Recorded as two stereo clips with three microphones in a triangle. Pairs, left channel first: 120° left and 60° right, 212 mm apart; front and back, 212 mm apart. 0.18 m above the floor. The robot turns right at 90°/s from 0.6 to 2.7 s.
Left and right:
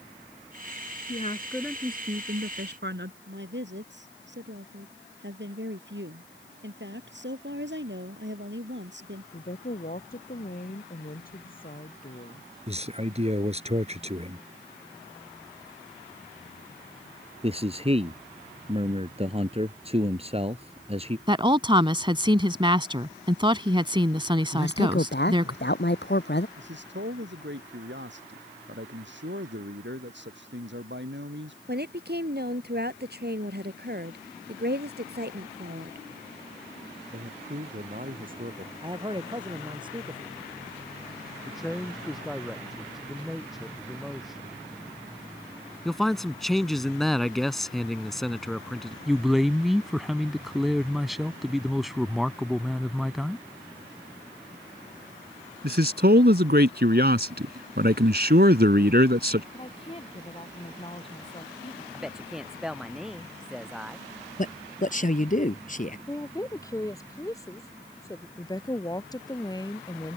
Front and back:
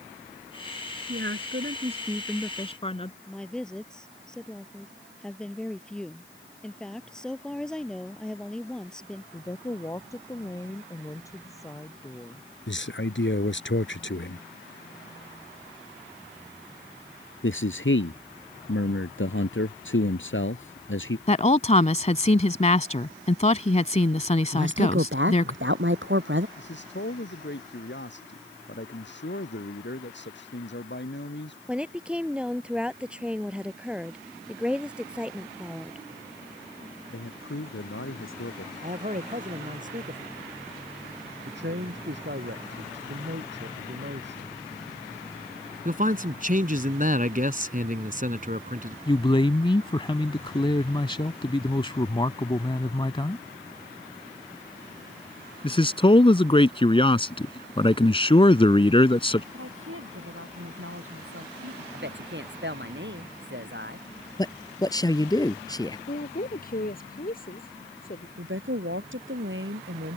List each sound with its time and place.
1.1 s a woman speaking: 160° left; by 3.2 s 55° right
3.3 s a woman speaking: 85° right
9.3 s a woman speaking: 75° left
12.7 s a man speaking: 5° right
17.4 s a man speaking: straight ahead
21.3 s a woman speaking: 15° right
24.5 s a woman speaking: 155° left
26.6 s a man speaking: 30° right
31.7 s a woman speaking: 95° right
37.1 s a man speaking: 10° right
38.8 s a man speaking: 130° right
41.5 s a man speaking: 150° right
45.9 s a man speaking: 150° right
49.1 s a man speaking: 30° left
55.6 s a man speaking: 55° right
59.5 s a woman speaking: 175° right
61.9 s a man speaking: 145° right
64.4 s a man speaking: 70° left
66.1 s a woman speaking: 45° left
68.4 s a woman speaking: 170° right